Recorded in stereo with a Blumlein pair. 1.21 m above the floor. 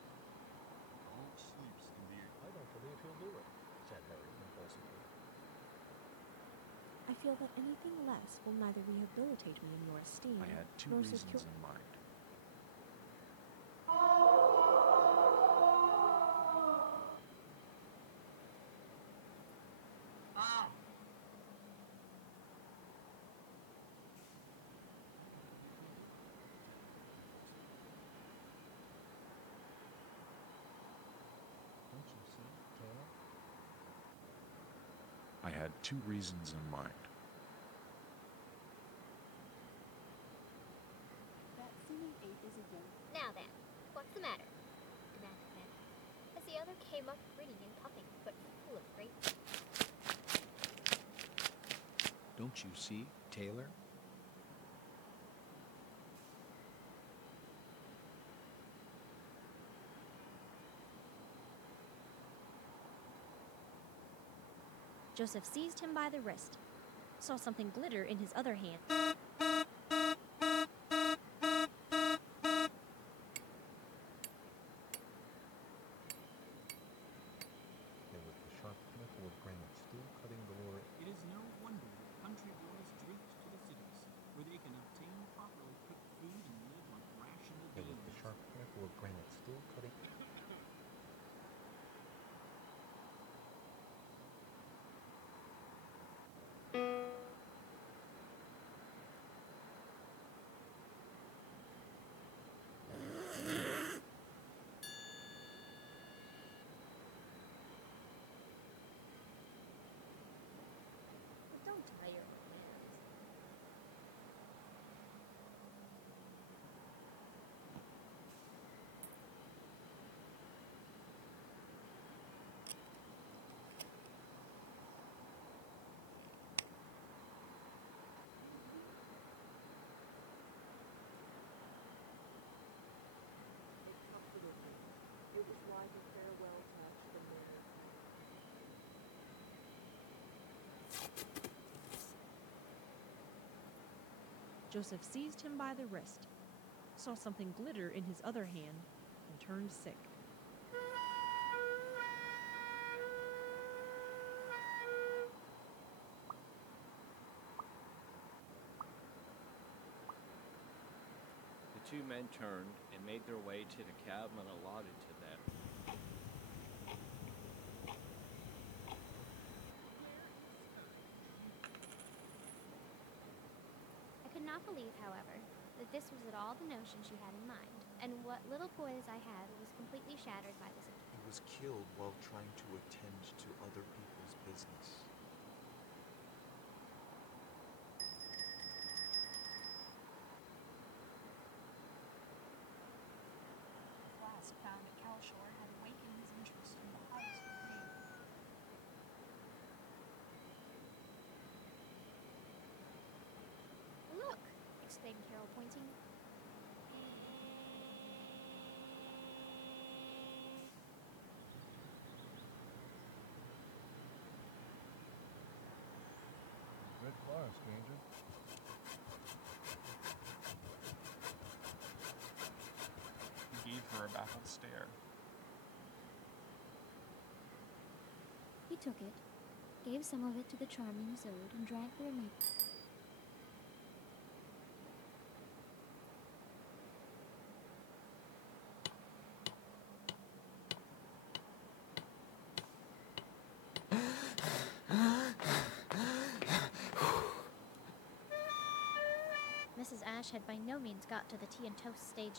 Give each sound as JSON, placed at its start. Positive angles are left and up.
{"t": 1.1, "sound": "a man speaking", "azimuth_deg": -50}
{"t": 2.4, "sound": "a man speaking", "azimuth_deg": -5}
{"t": 7.1, "sound": "a woman speaking", "azimuth_deg": -65}
{"t": 10.4, "sound": "a man speaking", "azimuth_deg": -50}
{"t": 13.9, "sound": "a scream", "azimuth_deg": -70}
{"t": 20.4, "sound": "a scream", "azimuth_deg": -65}
{"t": 25.2, "sound": "a man speaking", "azimuth_deg": -70}
{"t": 31.9, "sound": "a man speaking", "azimuth_deg": -30}
{"t": 35.4, "sound": "a man speaking", "azimuth_deg": -10}
{"t": 41.6, "sound": "a woman speaking", "azimuth_deg": 40}
{"t": 43.1, "sound": "a woman speaking", "azimuth_deg": 15}
{"t": 49.2, "sound": "crumpling", "azimuth_deg": -45}
{"t": 52.4, "sound": "a man speaking", "azimuth_deg": 10}
{"t": 65.2, "sound": "a woman speaking", "azimuth_deg": -40}
{"t": 68.9, "sound": "an alarm", "azimuth_deg": 15}
{"t": 73.3, "sound": "hammering", "azimuth_deg": -45}
{"t": 78.1, "sound": "a man speaking", "azimuth_deg": -5}
{"t": 81.0, "sound": "a man speaking", "azimuth_deg": -40}
{"t": 87.8, "sound": "a man speaking", "azimuth_deg": -35}
{"t": 90.0, "sound": "a cough", "azimuth_deg": -70}
{"t": 96.7, "sound": "a piano", "azimuth_deg": 30}
{"t": 102.9, "sound": "a zipper", "azimuth_deg": -15}
{"t": 104.8, "sound": "a bell", "azimuth_deg": 15}
{"t": 111.5, "sound": "a woman speaking", "azimuth_deg": -65}
{"t": 117.7, "sound": "a drawer", "azimuth_deg": -55}
{"t": 119.0, "sound": "a dropped coin", "azimuth_deg": -65}
{"t": 122.7, "sound": "tape being pulled", "azimuth_deg": -65}
{"t": 128.4, "sound": "a child speaking", "azimuth_deg": -70}
{"t": 133.9, "sound": "a woman speaking", "azimuth_deg": -70}
{"t": 140.6, "sound": "tape being pulled", "azimuth_deg": 45}
{"t": 144.7, "sound": "a woman speaking", "azimuth_deg": -25}
{"t": 150.7, "sound": "a flute", "azimuth_deg": -45}
{"t": 156.3, "sound": "a pop", "azimuth_deg": -60}
{"t": 161.7, "sound": "a man speaking", "azimuth_deg": -20}
{"t": 165.5, "sound": "ticking", "azimuth_deg": 50}
{"t": 169.8, "sound": "a woman speaking", "azimuth_deg": -70}
{"t": 171.6, "sound": "a dropped coin", "azimuth_deg": -55}
{"t": 174.2, "sound": "a woman speaking", "azimuth_deg": -20}
{"t": 181.1, "sound": "a man speaking", "azimuth_deg": 30}
{"t": 188.0, "sound": "a bell", "azimuth_deg": -60}
{"t": 194.1, "sound": "a woman speaking", "azimuth_deg": -50}
{"t": 197.1, "sound": "a cat meowing", "azimuth_deg": 20}
{"t": 204.1, "sound": "a woman speaking", "azimuth_deg": -40}
{"t": 206.9, "sound": "a violin", "azimuth_deg": -65}
{"t": 211.3, "sound": "a bird", "azimuth_deg": -65}
{"t": 216.8, "sound": "a man speaking", "azimuth_deg": -55}
{"t": 218.1, "sound": "sawing", "azimuth_deg": 55}
{"t": 223.5, "sound": "a man speaking", "azimuth_deg": -25}
{"t": 228.7, "sound": "a woman speaking", "azimuth_deg": 15}
{"t": 232.4, "sound": "a bicycle bell", "azimuth_deg": -55}
{"t": 238.8, "sound": "hammering", "azimuth_deg": 50}
{"t": 243.9, "sound": "breathing", "azimuth_deg": 40}
{"t": 248.3, "sound": "a flute", "azimuth_deg": 50}
{"t": 249.8, "sound": "a woman speaking", "azimuth_deg": 15}